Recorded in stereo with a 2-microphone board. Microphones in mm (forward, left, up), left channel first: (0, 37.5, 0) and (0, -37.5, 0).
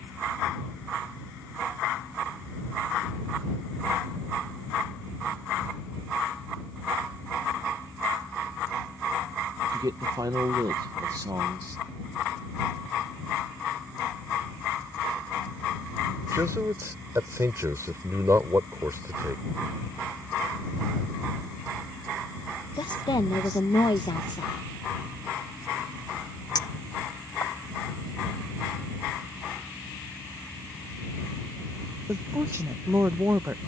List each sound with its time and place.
9.7 s a man speaking: 55° right (ahead or behind)
16.2 s a man speaking: 40° right (ahead or behind)
22.8 s a woman speaking: 75° left (ahead or behind)
26.6 s a clink: 60° left (ahead or behind)
32.1 s a woman speaking: 35° right (ahead or behind)